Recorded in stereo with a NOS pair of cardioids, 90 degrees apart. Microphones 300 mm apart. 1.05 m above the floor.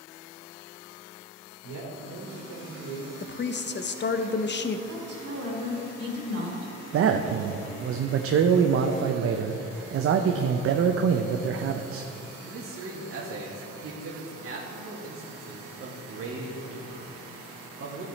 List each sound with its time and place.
1.6 s a man speaking: 65° right, 3 m
3.2 s a woman speaking: 35° left, 0.7 m
4.9 s a woman speaking: 55° right, 3 m
6.9 s a man speaking: 50° right, 0.6 m
12.4 s a man speaking: 45° right, 1.7 m